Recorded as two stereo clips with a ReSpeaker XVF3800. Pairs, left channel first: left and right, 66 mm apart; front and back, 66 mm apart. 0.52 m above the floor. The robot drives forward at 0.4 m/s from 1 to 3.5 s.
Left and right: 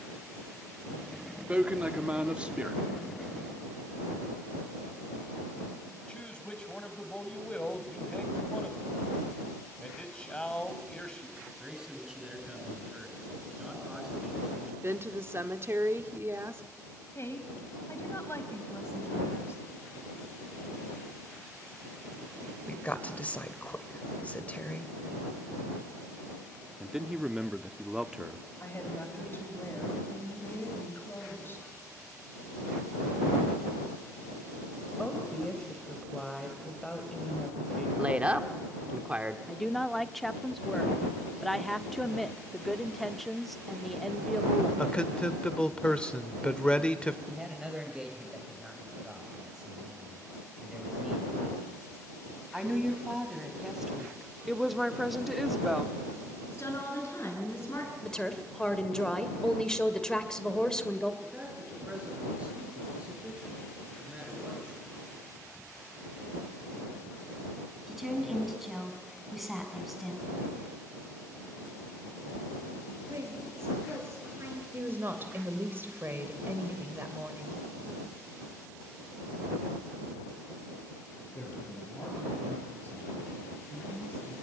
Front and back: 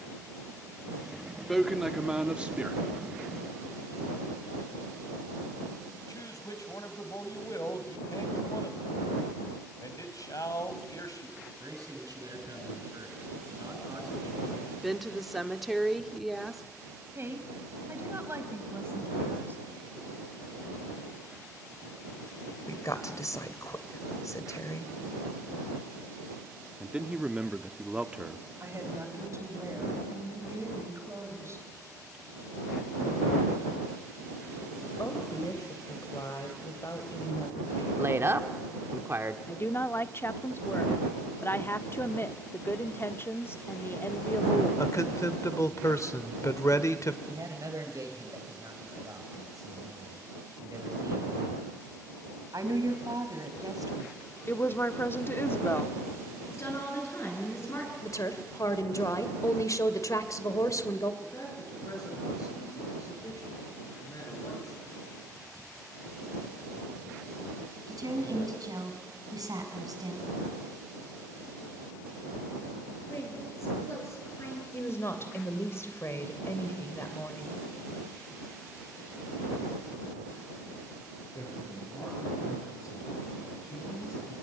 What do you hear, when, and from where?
1.5 s a man speaking: 80° right, 1.1 m; by 2.8 s 140° right, 1.2 m
6.1 s a man speaking: 15° left, 3 m
11.6 s a man speaking: 170° right, 6 m
14.8 s a woman speaking: 90° right, 1.3 m
17.1 s a woman speaking: 130° left, 3.5 m
22.7 s a woman speaking: 25° left, 1.8 m
26.8 s a man speaking: 140° right, 0.7 m
28.6 s a woman speaking: 140° left, 3.5 m
35.0 s a woman speaking: 10° left, 2 m
38.0 s a woman speaking: 150° right, 1.1 m
39.5 s a woman speaking: straight ahead, 0.8 m
44.8 s a man speaking: 20° left, 1.5 m
47.3 s a man speaking: 170° right, 2.5 m
52.5 s a woman speaking: 170° right, 3.5 m
54.5 s a woman speaking: 5° right, 0.9 m
56.4 s a woman speaking: 45° left, 8.5 m
58.0 s a woman speaking: 10° left, 2 m
61.2 s a man speaking: 20° right, 9.5 m
67.9 s a woman speaking: 175° right, 5 m
73.0 s a woman speaking: 45° right, 7.5 m
74.7 s a woman speaking: 40° right, 2.5 m
81.3 s a man speaking: 30° left, 9 m